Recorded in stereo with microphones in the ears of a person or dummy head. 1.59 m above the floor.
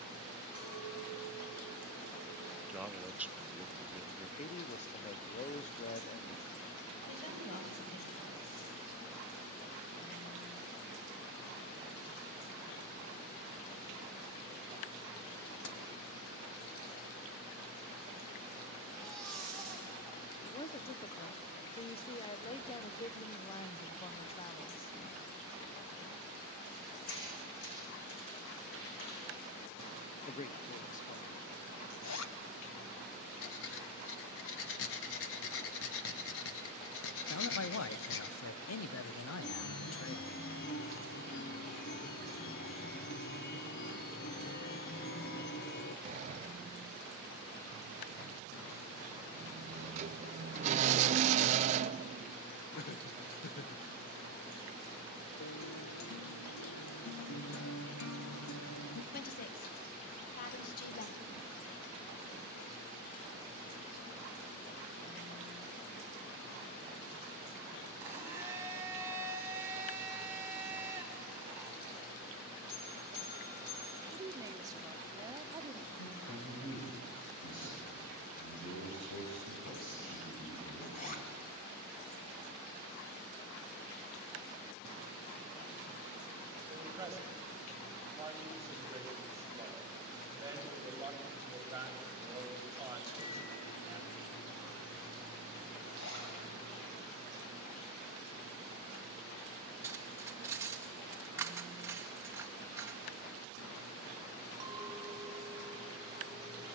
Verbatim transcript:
John Lynchman listed in graffiti was to have rose red everything. It wasn't difficult, for you see I had laid down a good many lines in former travels. Agreed, please explain. Found that my wife cannot thread any better than I have with the tread wheel. twenty-six. Thaddeus G. Lackey. Good evening, Mister Lockyer. How do you like me? How do you do? I'm yours host of Session thirty-five. For the present, Chinese immigration slow. Men were reluctant to abandon their old time physical humanity.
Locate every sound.
0.6 s a clink: 75° left (ahead or behind), 6 m
2.7 s a man speaking: 10° right (ahead or behind), 0.6 m
4.4 s a man speaking: 35° left (ahead or behind), 0.6 m
7.1 s a woman speaking: 45° left (ahead or behind), 7.5 m
15.6 s tapping: 75° left (ahead or behind), 3.5 m
18.9 s a baby crying: 5° left (ahead or behind), 7 m
20.4 s a woman speaking: 25° left (ahead or behind), 1.0 m
26.6 s a squeak: 65° left (ahead or behind), 7.5 m
30.3 s a man speaking: 35° left (ahead or behind), 0.7 m
31.9 s a zipper: 80° left, 1.4 m
33.4 s breathing: 75° left (ahead or behind), 1.7 m
37.3 s a man speaking: 90° left, 1.2 m
39.4 s a chime: 60° left (ahead or behind), 1.0 m
46.0 s a sliding door: 40° right (ahead or behind), 0.7 m
52.8 s laughter: 45° left (ahead or behind), 1.1 m
55.4 s a guitar: 75° left (ahead or behind), 1.4 m
59.1 s a woman speaking: 50° left (ahead or behind), 1.3 m
68.0 s a blender: 15° right (ahead or behind), 3.5 m
72.7 s a buzzer: 70° left (ahead or behind), 8.5 m
74.1 s a woman speaking: 20° right (ahead or behind), 1.2 m
76.0 s a man speaking: 65° left (ahead or behind), 7 m
80.8 s a zipper: 45° left (ahead or behind), 3.5 m
86.7 s a man speaking: 20° right (ahead or behind), 4.5 m
93.0 s a microwave: 25° left (ahead or behind), 6 m
95.8 s a zipper: 65° left (ahead or behind), 9 m
99.8 s cutlery clinking: 15° right (ahead or behind), 1.4 m
104.6 s a clink: 20° right (ahead or behind), 2 m